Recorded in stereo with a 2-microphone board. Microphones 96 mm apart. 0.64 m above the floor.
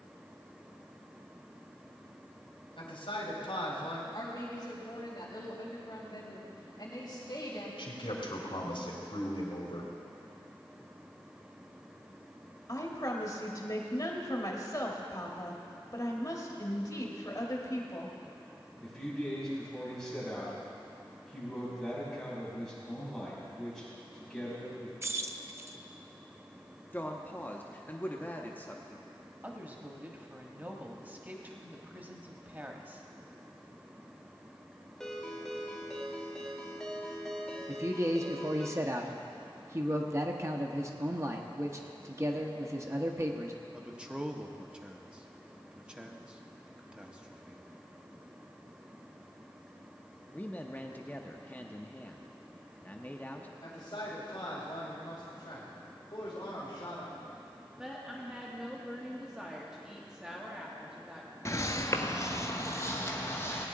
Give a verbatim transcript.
At the sight of Todd's life, Armenians are born in that little underground bedroom, and they stay down. She kept her promise and threw him over. I promise you to make none for myself, Papa, but I must indeed for other people. A few days before he set out, he wrote that account of his own life, which, together with... John paused and would have added something. Others voted for a noble escaped from the prisons of Paris. A few days before he set out, he wrote that account of his own life, which, together with his other papers... A betrothal, perchance, perchance, catastrophe. Three men ran together, hand in hand. I made out... At the sight of Todd lying across the track, Fuller's arm shot up. But I had no burning desire to eat sour apples without...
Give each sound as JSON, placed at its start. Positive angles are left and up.
{"t": 2.8, "sound": "a man speaking", "side_deg": 70, "distance_m": 3.0}
{"t": 4.1, "sound": "a woman speaking", "side_deg": 45, "distance_m": 3.5}
{"t": 7.8, "sound": "a man speaking", "side_deg": 65, "distance_m": 2.5}
{"t": 12.7, "sound": "a woman speaking", "side_deg": 40, "distance_m": 1.3}
{"t": 18.8, "sound": "a man speaking", "side_deg": 5, "distance_m": 4.0}
{"t": 25.0, "sound": "keys jangling", "side_deg": -30, "distance_m": 0.5}
{"t": 26.9, "sound": "a woman speaking", "side_deg": 20, "distance_m": 0.8}
{"t": 29.4, "sound": "a woman speaking", "side_deg": -20, "distance_m": 1.0}
{"t": 35.0, "sound": "a ringtone", "side_deg": 5, "distance_m": 1.3}
{"t": 37.7, "sound": "a man speaking", "side_deg": -30, "distance_m": 0.8}
{"t": 43.7, "sound": "a man speaking", "side_deg": -10, "distance_m": 0.8}
{"t": 50.3, "sound": "a man speaking", "side_deg": 20, "distance_m": 0.6}
{"t": 53.6, "sound": "a man speaking", "side_deg": 55, "distance_m": 2.0}
{"t": 57.8, "sound": "a woman speaking", "side_deg": -5, "distance_m": 1.2}
{"t": 61.5, "sound": "footsteps", "side_deg": 35, "distance_m": 0.7}